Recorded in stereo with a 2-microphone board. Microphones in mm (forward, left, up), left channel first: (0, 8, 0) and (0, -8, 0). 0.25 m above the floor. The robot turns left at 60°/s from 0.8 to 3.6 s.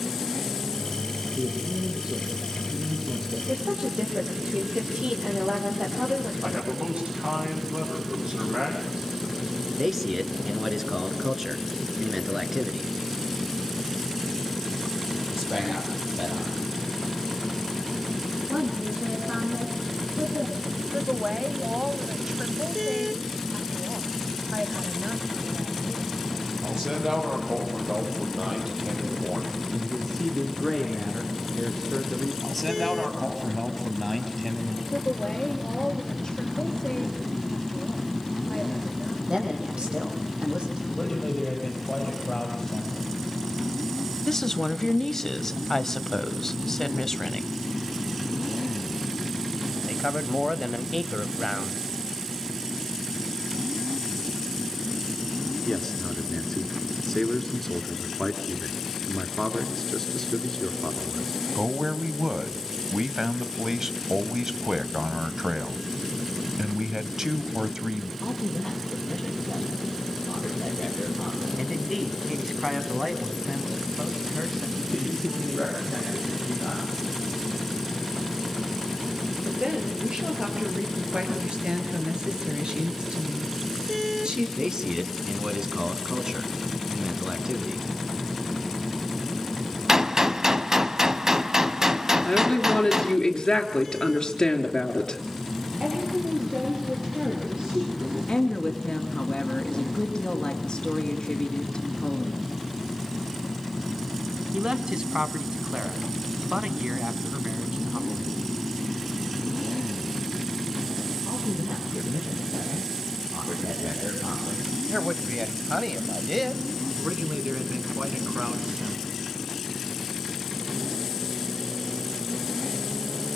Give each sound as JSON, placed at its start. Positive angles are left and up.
{"t": 1.4, "sound": "a man speaking", "azimuth_deg": -65, "distance_m": 7.5}
{"t": 3.5, "sound": "a woman speaking", "side_deg": -75, "distance_m": 6.5}
{"t": 6.4, "sound": "a man speaking", "side_deg": -80, "distance_m": 9.5}
{"t": 9.8, "sound": "a man speaking", "side_deg": -25, "distance_m": 3.0}
{"t": 15.3, "sound": "a man speaking", "side_deg": -25, "distance_m": 9.5}
{"t": 18.5, "sound": "a woman speaking", "side_deg": -60, "distance_m": 3.0}
{"t": 20.9, "sound": "a woman speaking", "side_deg": -35, "distance_m": 1.4}
{"t": 26.6, "sound": "a man speaking", "side_deg": -35, "distance_m": 7.0}
{"t": 29.7, "sound": "a man speaking", "side_deg": 0, "distance_m": 3.0}
{"t": 32.4, "sound": "a man speaking", "side_deg": 0, "distance_m": 5.5}
{"t": 34.9, "sound": "a woman speaking", "side_deg": 35, "distance_m": 4.5}
{"t": 39.3, "sound": "a woman speaking", "side_deg": -85, "distance_m": 8.5}
{"t": 40.9, "sound": "a man speaking", "side_deg": 35, "distance_m": 7.0}
{"t": 44.3, "sound": "a woman speaking", "side_deg": 25, "distance_m": 1.1}
{"t": 49.9, "sound": "a man speaking", "side_deg": 10, "distance_m": 0.9}
{"t": 55.6, "sound": "a man speaking", "side_deg": 15, "distance_m": 3.0}
{"t": 61.5, "sound": "a man speaking", "side_deg": -35, "distance_m": 1.1}
{"t": 68.2, "sound": "a man speaking", "side_deg": 25, "distance_m": 6.0}
{"t": 71.6, "sound": "a man speaking", "side_deg": -10, "distance_m": 2.5}
{"t": 74.8, "sound": "a man speaking", "side_deg": 15, "distance_m": 8.5}
{"t": 79.5, "sound": "a woman speaking", "side_deg": -65, "distance_m": 6.0}
{"t": 81.0, "sound": "a woman speaking", "side_deg": -75, "distance_m": 5.5}
{"t": 84.6, "sound": "a man speaking", "side_deg": -45, "distance_m": 3.0}
{"t": 89.9, "sound": "a gunshot", "side_deg": -35, "distance_m": 0.9}
{"t": 92.2, "sound": "a woman speaking", "side_deg": 50, "distance_m": 3.5}
{"t": 95.8, "sound": "a woman speaking", "side_deg": -50, "distance_m": 6.0}
{"t": 98.3, "sound": "a woman speaking", "side_deg": 50, "distance_m": 2.5}
{"t": 104.5, "sound": "a man speaking", "side_deg": -55, "distance_m": 1.6}
{"t": 111.2, "sound": "a man speaking", "side_deg": -65, "distance_m": 5.5}
{"t": 114.9, "sound": "a man speaking", "side_deg": 0, "distance_m": 1.0}
{"t": 117.0, "sound": "a man speaking", "side_deg": -60, "distance_m": 2.5}